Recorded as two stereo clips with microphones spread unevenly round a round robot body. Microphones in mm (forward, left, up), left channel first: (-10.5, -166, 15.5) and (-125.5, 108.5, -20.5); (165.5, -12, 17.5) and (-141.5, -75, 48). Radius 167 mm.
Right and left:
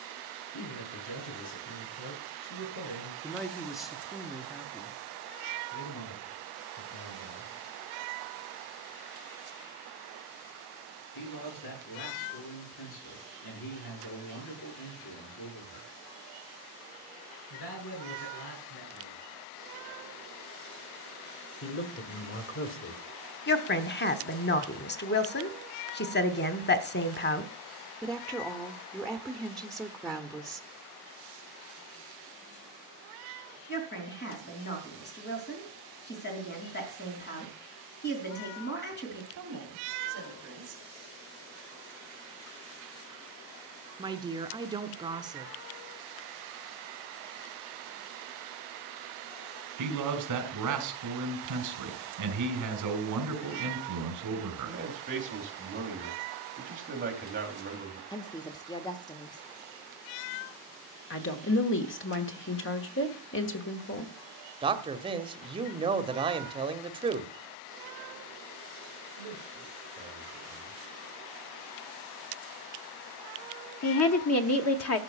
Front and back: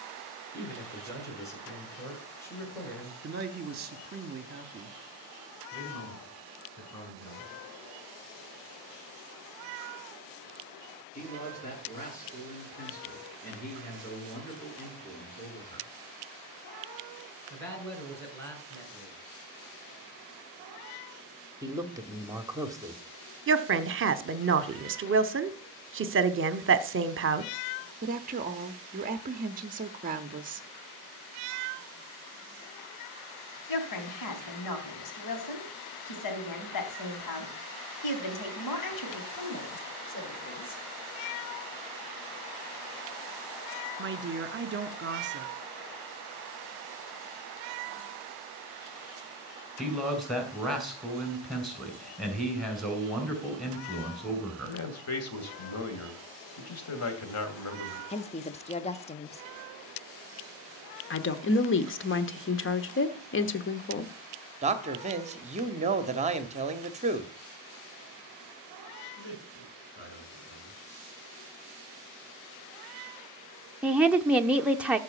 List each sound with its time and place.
0.5 s a man speaking: 70° right, 7.5 m
3.2 s a man speaking: 150° right, 1.2 m
5.7 s a man speaking: 70° right, 5 m
11.1 s a man speaking: 70° right, 8.5 m
17.5 s a man speaking: 70° right, 7.5 m
21.6 s a man speaking: 90° right, 1.6 m
23.5 s a woman speaking: 120° right, 1.1 m
28.0 s a woman speaking: 170° right, 0.7 m
33.7 s a woman speaking: 5° right, 3.5 m
39.3 s a woman speaking: 70° left, 3 m
44.0 s a woman speaking: 165° left, 1.3 m
49.8 s a man speaking: 100° left, 3 m
54.6 s a man speaking: 50° left, 2.5 m
58.1 s a woman speaking: 10° left, 0.7 m
61.1 s a woman speaking: 20° right, 1.1 m
64.6 s a man speaking: 140° left, 1.1 m
69.2 s a man speaking: 50° right, 6 m
73.8 s a woman speaking: 75° right, 1.0 m